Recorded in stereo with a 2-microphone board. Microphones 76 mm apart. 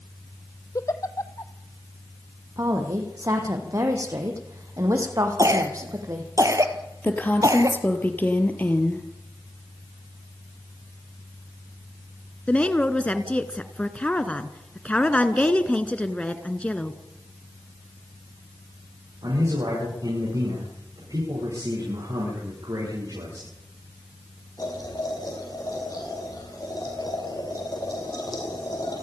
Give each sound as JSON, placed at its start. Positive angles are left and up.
{"t": 0.8, "sound": "a giggle", "side_deg": 50, "distance_m": 1.4}
{"t": 2.6, "sound": "a woman speaking", "side_deg": -50, "distance_m": 4.5}
{"t": 5.4, "sound": "a cough", "side_deg": -50, "distance_m": 2.5}
{"t": 7.0, "sound": "a woman speaking", "side_deg": 25, "distance_m": 3.0}
{"t": 12.5, "sound": "a woman speaking", "side_deg": 20, "distance_m": 1.3}
{"t": 19.2, "sound": "a man speaking", "side_deg": -65, "distance_m": 10.0}
{"t": 24.6, "sound": "boiling", "side_deg": 65, "distance_m": 9.5}